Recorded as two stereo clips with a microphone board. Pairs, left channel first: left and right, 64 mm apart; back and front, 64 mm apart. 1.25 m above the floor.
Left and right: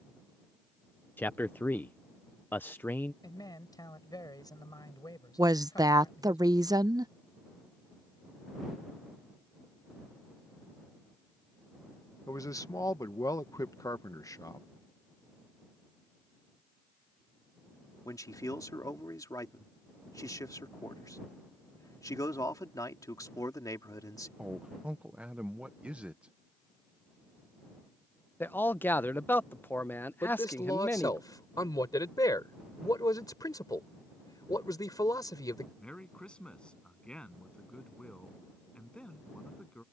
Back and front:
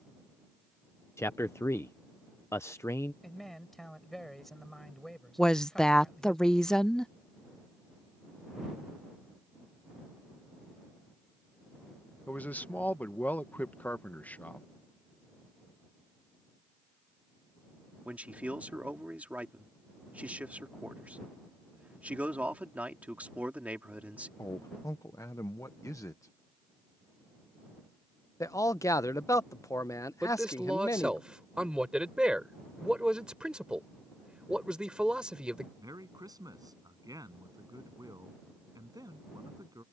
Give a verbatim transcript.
Chapter three. A Strain. In man, talent varies and the mind wavers. Was that the reason? It was a small but well-equipped carpenter shop. When she feels her ovaries ripen, she shifts her quarters. She goes off at night to explore the neighborhood and see... Oh, Uncle Adam, what is it? They all gathered about the poor man, but asking him many... Itself, on what did it bear? What was its principle? What was the philosophy of the... Merry Christmas, again with the goodwill, and then one of the girls...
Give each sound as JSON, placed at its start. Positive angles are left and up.
{"t": 1.2, "sound": "a man speaking", "azimuth_deg": 145}
{"t": 3.2, "sound": "a man speaking", "azimuth_deg": 95}
{"t": 5.4, "sound": "a woman speaking", "azimuth_deg": -100}
{"t": 12.3, "sound": "a man speaking", "azimuth_deg": 115}
{"t": 18.1, "sound": "a man speaking", "azimuth_deg": 70}
{"t": 24.4, "sound": "a man speaking", "azimuth_deg": -155}
{"t": 28.4, "sound": "a man speaking", "azimuth_deg": 150}
{"t": 30.2, "sound": "a man speaking", "azimuth_deg": 75}
{"t": 35.8, "sound": "a man speaking", "azimuth_deg": 15}